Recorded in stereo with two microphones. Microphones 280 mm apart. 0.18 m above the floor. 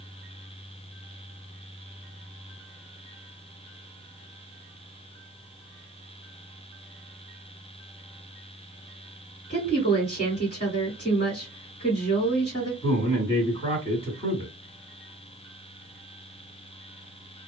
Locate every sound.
9.5 s a woman speaking: 35° left (ahead or behind), 1.9 m
12.8 s a man speaking: 20° left (ahead or behind), 1.6 m